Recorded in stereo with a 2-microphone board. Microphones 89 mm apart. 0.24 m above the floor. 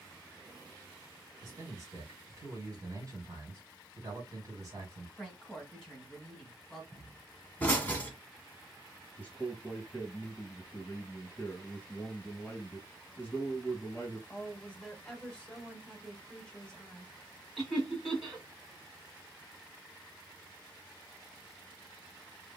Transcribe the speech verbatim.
The spinning stick, a tool used in ancient times, developed into the Saxon. Frank Cork returned to the meeting. Welcome. His cold wife had meeting with the radiant pair, which warmed and lighted it, as though it were the light of... Oh, was there ever so unhappy a creature as I?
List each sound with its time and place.
1.4 s a man speaking: 40° right (ahead or behind), 2 m
5.2 s a woman speaking: 5° left (ahead or behind), 2 m
6.9 s a pop: 20° left (ahead or behind), 1.0 m
9.2 s a man speaking: 20° left (ahead or behind), 1.6 m
14.3 s a woman speaking: 15° left (ahead or behind), 1.4 m
17.6 s laughter: centre (ahead or behind), 2.0 m